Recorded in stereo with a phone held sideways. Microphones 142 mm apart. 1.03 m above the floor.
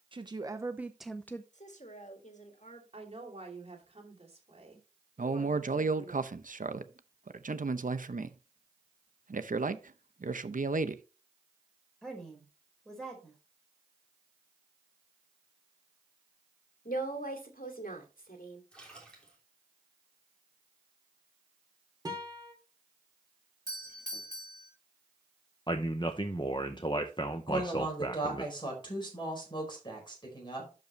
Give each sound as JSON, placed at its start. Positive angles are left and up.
{"t": 0.1, "sound": "a woman speaking", "side_deg": -35, "distance_m": 0.8}
{"t": 1.5, "sound": "a woman speaking", "side_deg": 55, "distance_m": 2.0}
{"t": 2.9, "sound": "a woman speaking", "side_deg": -45, "distance_m": 2.5}
{"t": 5.2, "sound": "a man speaking", "side_deg": -70, "distance_m": 0.7}
{"t": 12.0, "sound": "a woman speaking", "side_deg": 5, "distance_m": 4.0}
{"t": 16.9, "sound": "a woman speaking", "side_deg": 85, "distance_m": 2.5}
{"t": 18.7, "sound": "a splash", "side_deg": 5, "distance_m": 3.0}
{"t": 22.1, "sound": "a guitar", "side_deg": -30, "distance_m": 2.0}
{"t": 23.7, "sound": "a doorbell", "side_deg": -75, "distance_m": 3.0}
{"t": 25.7, "sound": "a man speaking", "side_deg": 30, "distance_m": 0.7}
{"t": 27.5, "sound": "a woman speaking", "side_deg": 35, "distance_m": 4.5}